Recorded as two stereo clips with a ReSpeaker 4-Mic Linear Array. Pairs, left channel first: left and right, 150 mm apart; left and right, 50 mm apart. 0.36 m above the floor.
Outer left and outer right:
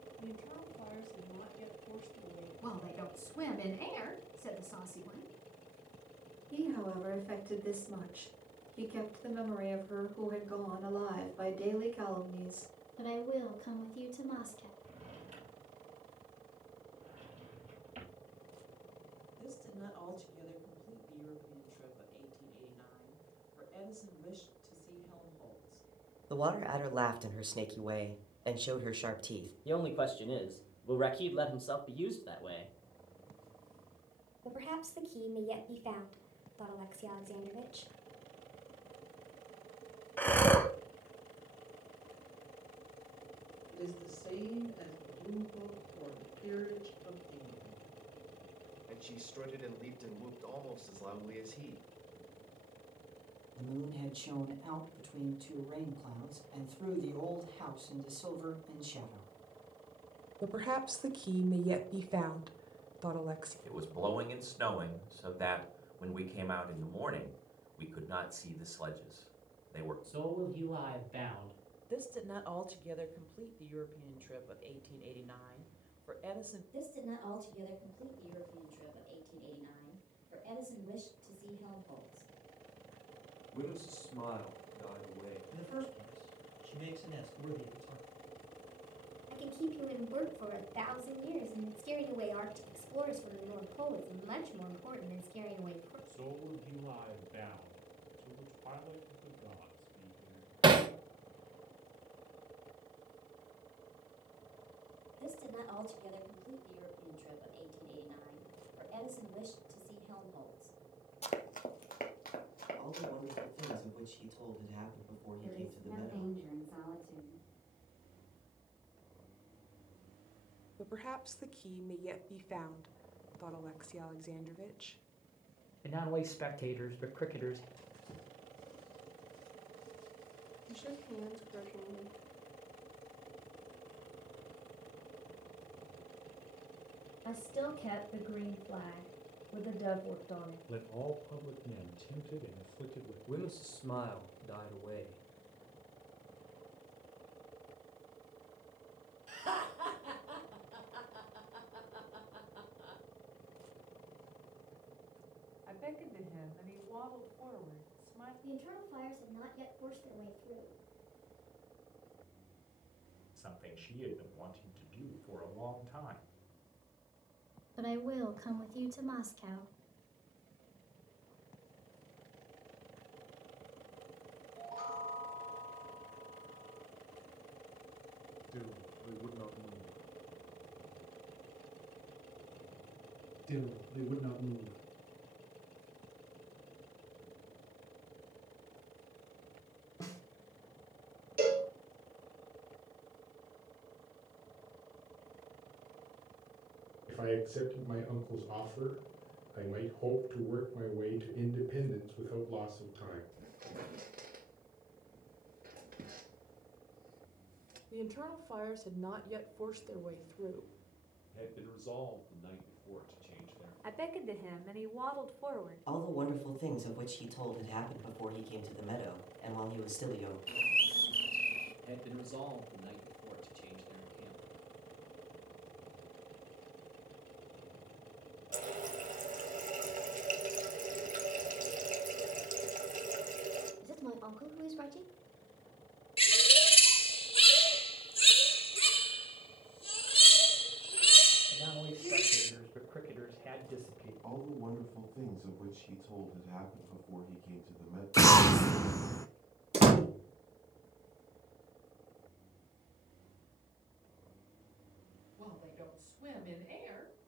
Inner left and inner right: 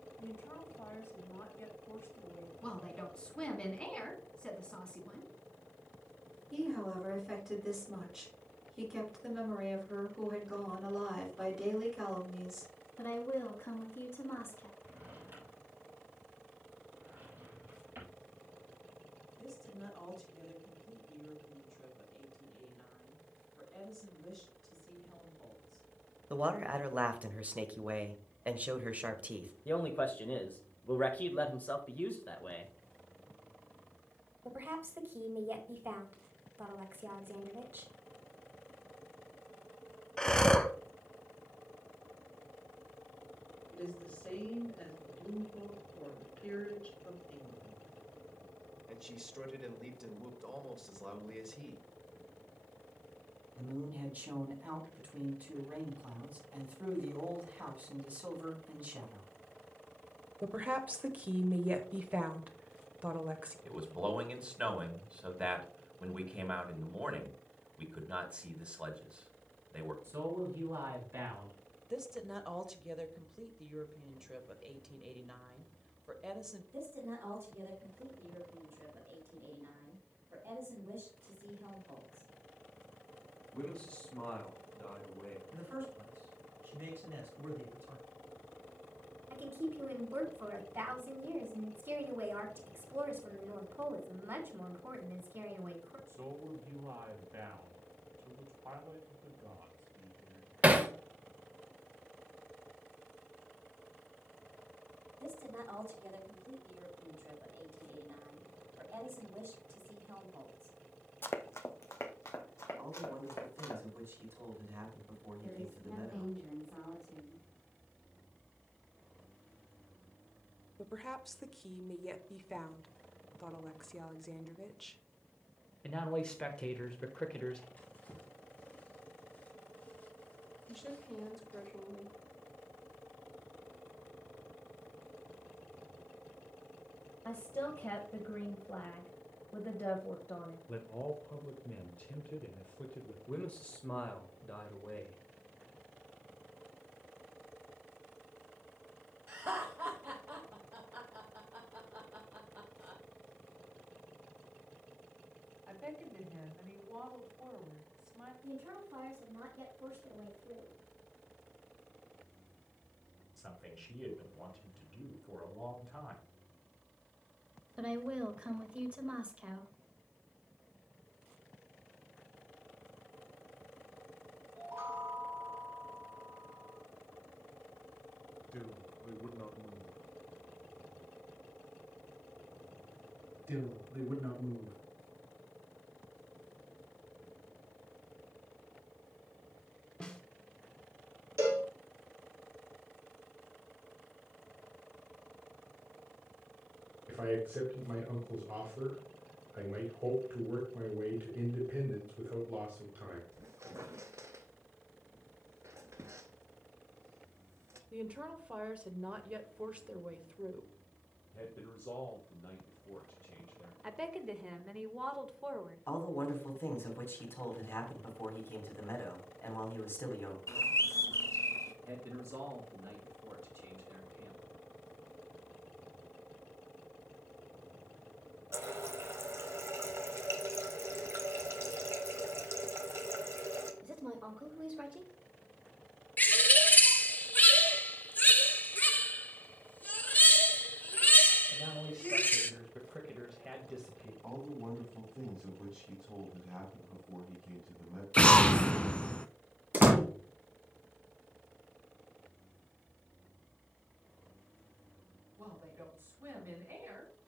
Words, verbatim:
Neutron cars have not yet forced the war. Well, they don't swim in air, said the saucy one. He, however, effected this much. He kept the memory of her who had gone alive by daily calumnies. But I will come with you to Moscow. This did not altogether complete the European trip of eighteen eighty-nine, for Edison wished to see Helmholtz. The water adder laughed in her snaky way and showed her sharp teeth. The only question is, will Rakib let himself be used that way? Or perhaps the key may yet be found, thought Alexei Alexandrovich. It is the same as the blue book or the peerage of England. And she strutted and leaped and whooped almost as loudly as he. The moon had shone out between two rain clouds and threw the old house into silver and shadow. But perhaps the key may yet be found, thought Alexei. It was blowing and snowing, so that when we came out in the morning, we could not see the sledges. They were... So will he lie bound. This did not altogether complete the European trip of eighteen eighty-nine, for Edison... This did not altogether complete the European trip of eighteen eighty-nine, for Edison wished to see Helmholtz. Wim's smile died away. In the first place, she makes a nest worthy of a target. I could keep you in work for a thousand years, and scaring away Arctic explorers from the North Pole is much more important than scaring away... So will you lie down to the twilight of the gods. This did not altogether complete the European trip of eighteen eighty-nine, for Edison wished to see Helmholtz. All the wonderful things of which he told had happened before he came to the meadow. There is no danger in solitude. But perhaps the key may yet be found, thought Alexei Alexandrovich. And not only spectators, but cricketers. He shook hands grudgingly. I still kept the green flag with a dove worked on it. Let all public men tempted and afflicted with... Wim's smile died away. I beckoned to him, and he waddled forward, smiling. The internal fires have not yet forced their way through. Something she had been wanting to do for a long time. But I will come with you to Moscow. Still, we would not move. Still, they would not move. If I accepted my uncle's offer, I might hope to work my way to independence without loss of time. The internal fires had not yet forced their way through. It had been resolved the night before to change their... I beckoned to him, and he waddled forward. All the wonderful things of which he told had happened before he came to the meadow, and while he was still young. It had been resolved the night before to change their camp. Is it my uncle who is writing? Not only spectators, but cricketers had disappeared. All the wonderful things of which he told had happened before he came to the meadow. Well, they don't swim in air,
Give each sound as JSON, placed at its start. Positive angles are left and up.
{"t": 0.2, "sound": "a woman speaking", "side_deg": 65, "distance_m": 3.0}
{"t": 2.6, "sound": "a woman speaking", "side_deg": 20, "distance_m": 3.0}
{"t": 6.5, "sound": "a woman speaking", "side_deg": -10, "distance_m": 4.5}
{"t": 13.0, "sound": "a woman speaking", "side_deg": 55, "distance_m": 3.0}
{"t": 14.8, "sound": "a drawer", "side_deg": -50, "distance_m": 7.0}
{"t": 19.4, "sound": "a woman speaking", "side_deg": 5, "distance_m": 5.5}
{"t": 26.3, "sound": "a man speaking", "side_deg": -30, "distance_m": 1.2}
{"t": 29.6, "sound": "a man speaking", "side_deg": 35, "distance_m": 1.3}
{"t": 34.5, "sound": "a woman speaking", "side_deg": -50, "distance_m": 2.5}
{"t": 40.2, "sound": "breathing", "side_deg": 15, "distance_m": 0.8}
{"t": 43.7, "sound": "a woman speaking", "side_deg": 25, "distance_m": 4.5}
{"t": 48.9, "sound": "a man speaking", "side_deg": -10, "distance_m": 1.5}
{"t": 53.6, "sound": "a man speaking", "side_deg": -35, "distance_m": 3.0}
{"t": 60.4, "sound": "a woman speaking", "side_deg": -30, "distance_m": 1.1}
{"t": 63.6, "sound": "a man speaking", "side_deg": -25, "distance_m": 1.9}
{"t": 70.0, "sound": "a man speaking", "side_deg": -75, "distance_m": 4.5}
{"t": 71.9, "sound": "a woman speaking", "side_deg": -10, "distance_m": 1.1}
{"t": 76.7, "sound": "a woman speaking", "side_deg": -60, "distance_m": 6.5}
{"t": 83.5, "sound": "a man speaking", "side_deg": 20, "distance_m": 6.0}
{"t": 85.5, "sound": "a man speaking", "side_deg": -50, "distance_m": 5.5}
{"t": 89.3, "sound": "a woman speaking", "side_deg": -55, "distance_m": 3.0}
{"t": 96.1, "sound": "a man speaking", "side_deg": -60, "distance_m": 2.5}
{"t": 100.6, "sound": "hammering", "side_deg": -30, "distance_m": 1.1}
{"t": 105.2, "sound": "a woman speaking", "side_deg": -55, "distance_m": 2.5}
{"t": 111.2, "sound": "running footsteps", "side_deg": 45, "distance_m": 0.7}
{"t": 112.8, "sound": "a man speaking", "side_deg": -60, "distance_m": 3.5}
{"t": 115.4, "sound": "a woman speaking", "side_deg": -10, "distance_m": 2.5}
{"t": 120.8, "sound": "a woman speaking", "side_deg": 5, "distance_m": 0.8}
{"t": 125.8, "sound": "a man speaking", "side_deg": 20, "distance_m": 1.0}
{"t": 127.8, "sound": "a drawer", "side_deg": 30, "distance_m": 5.0}
{"t": 130.7, "sound": "a woman speaking", "side_deg": 0, "distance_m": 1.2}
{"t": 137.2, "sound": "a woman speaking", "side_deg": 50, "distance_m": 1.4}
{"t": 140.7, "sound": "a man speaking", "side_deg": 30, "distance_m": 1.0}
{"t": 143.3, "sound": "a man speaking", "side_deg": 30, "distance_m": 1.2}
{"t": 149.3, "sound": "laughter", "side_deg": -55, "distance_m": 1.6}
{"t": 155.7, "sound": "a woman speaking", "side_deg": -25, "distance_m": 1.8}
{"t": 158.4, "sound": "a woman speaking", "side_deg": -65, "distance_m": 6.0}
{"t": 163.4, "sound": "a man speaking", "side_deg": -5, "distance_m": 4.5}
{"t": 167.8, "sound": "a woman speaking", "side_deg": -25, "distance_m": 1.5}
{"t": 174.6, "sound": "a chime", "side_deg": -70, "distance_m": 3.5}
{"t": 178.5, "sound": "a man speaking", "side_deg": 25, "distance_m": 1.2}
{"t": 183.5, "sound": "a man speaking", "side_deg": -60, "distance_m": 6.5}
{"t": 190.0, "sound": "a snare drum", "side_deg": 20, "distance_m": 1.4}
{"t": 191.4, "sound": "a cowbell", "side_deg": -80, "distance_m": 3.0}
{"t": 197.1, "sound": "a man speaking", "side_deg": -45, "distance_m": 2.5}
{"t": 203.3, "sound": "a squeak", "side_deg": -75, "distance_m": 0.9}
{"t": 207.9, "sound": "a woman speaking", "side_deg": -25, "distance_m": 1.2}
{"t": 211.3, "sound": "a man speaking", "side_deg": 55, "distance_m": 1.4}
{"t": 213.8, "sound": "a woman speaking", "side_deg": -15, "distance_m": 1.1}
{"t": 215.9, "sound": "a man speaking", "side_deg": 55, "distance_m": 3.0}
{"t": 220.5, "sound": "a bird", "side_deg": 80, "distance_m": 0.9}
{"t": 221.8, "sound": "a man speaking", "side_deg": -75, "distance_m": 3.5}
{"t": 228.5, "sound": "a running tap", "side_deg": -60, "distance_m": 1.0}
{"t": 233.8, "sound": "a woman speaking", "side_deg": -30, "distance_m": 1.0}
{"t": 236.2, "sound": "a bird", "side_deg": 40, "distance_m": 0.5}
{"t": 241.5, "sound": "a man speaking", "side_deg": -15, "distance_m": 1.5}
{"t": 244.2, "sound": "a man speaking", "side_deg": -20, "distance_m": 3.0}
{"t": 248.1, "sound": "an explosion", "side_deg": 20, "distance_m": 0.5}
{"t": 249.7, "sound": "a door slam", "side_deg": -45, "distance_m": 1.9}
{"t": 255.4, "sound": "a woman speaking", "side_deg": -60, "distance_m": 6.0}